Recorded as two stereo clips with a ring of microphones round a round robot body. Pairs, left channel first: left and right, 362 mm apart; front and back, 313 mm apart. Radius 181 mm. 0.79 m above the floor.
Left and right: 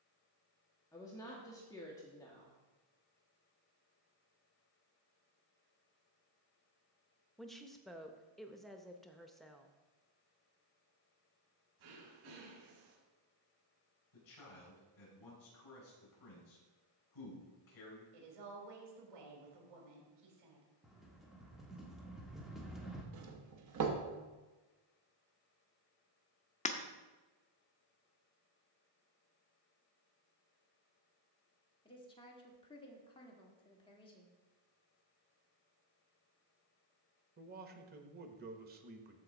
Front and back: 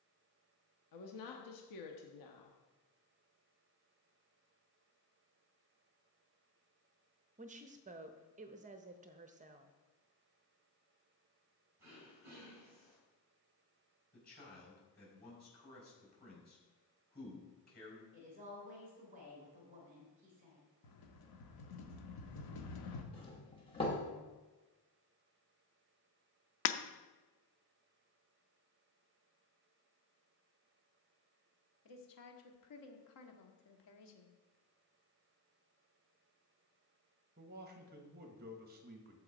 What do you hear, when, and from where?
0.9 s a woman speaking: 10° left, 1.1 m
7.4 s a woman speaking: straight behind, 0.6 m
11.8 s throat clearing: 95° right, 4.5 m
14.1 s a man speaking: 60° left, 5 m
18.1 s a woman speaking: 110° right, 3 m
20.8 s a rattle: straight ahead, 1.3 m
23.1 s a doorbell: 70° right, 1.1 m
26.6 s breaking glass: 20° left, 0.7 m
31.9 s a woman speaking: 15° left, 1.6 m
37.4 s a man speaking: 140° right, 1.0 m